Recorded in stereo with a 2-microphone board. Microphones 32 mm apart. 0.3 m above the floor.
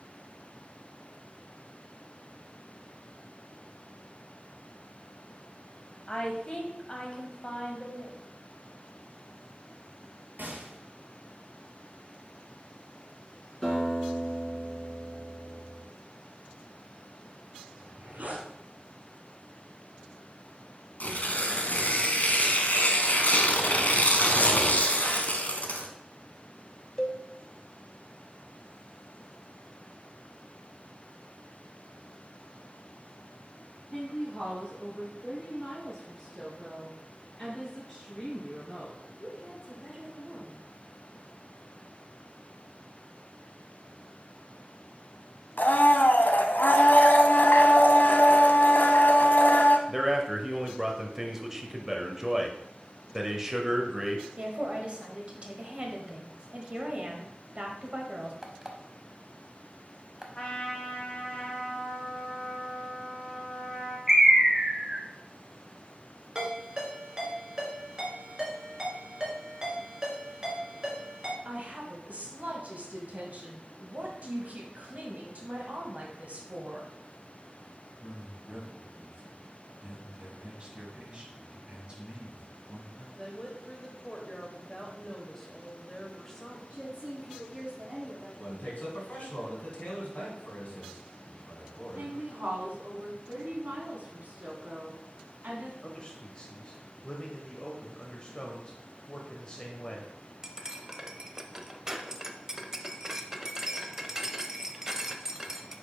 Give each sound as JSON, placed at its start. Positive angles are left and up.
{"t": 6.1, "sound": "a woman speaking", "side_deg": 30, "distance_m": 1.4}
{"t": 10.4, "sound": "a gunshot", "side_deg": -85, "distance_m": 1.7}
{"t": 13.6, "sound": "a guitar", "side_deg": 15, "distance_m": 3.5}
{"t": 17.8, "sound": "a zipper", "side_deg": -55, "distance_m": 1.5}
{"t": 21.0, "sound": "tearing paper", "side_deg": 55, "distance_m": 0.9}
{"t": 27.0, "sound": "a cowbell", "side_deg": 25, "distance_m": 1.1}
{"t": 33.9, "sound": "a woman speaking", "side_deg": 25, "distance_m": 4.0}
{"t": 39.2, "sound": "a woman speaking", "side_deg": -5, "distance_m": 3.5}
{"t": 45.6, "sound": "a blender", "side_deg": 70, "distance_m": 0.7}
{"t": 49.9, "sound": "a man speaking", "side_deg": -15, "distance_m": 1.0}
{"t": 54.4, "sound": "a woman speaking", "side_deg": -35, "distance_m": 1.3}
{"t": 58.4, "sound": "an alarm clock", "side_deg": -15, "distance_m": 0.9}
{"t": 60.4, "sound": "a trumpet", "side_deg": 35, "distance_m": 3.5}
{"t": 64.1, "sound": "a bird", "side_deg": -10, "distance_m": 1.3}
{"t": 66.3, "sound": "a ringtone", "side_deg": -20, "distance_m": 2.5}
{"t": 71.5, "sound": "a woman speaking", "side_deg": -50, "distance_m": 1.8}
{"t": 78.0, "sound": "a man speaking", "side_deg": -30, "distance_m": 1.8}
{"t": 83.2, "sound": "a woman speaking", "side_deg": 20, "distance_m": 1.3}
{"t": 86.7, "sound": "a woman speaking", "side_deg": -45, "distance_m": 1.9}
{"t": 88.4, "sound": "a man speaking", "side_deg": 60, "distance_m": 2.5}
{"t": 92.0, "sound": "a woman speaking", "side_deg": -65, "distance_m": 2.0}
{"t": 95.8, "sound": "a man speaking", "side_deg": 30, "distance_m": 0.9}
{"t": 100.4, "sound": "cutlery clinking", "side_deg": -15, "distance_m": 0.6}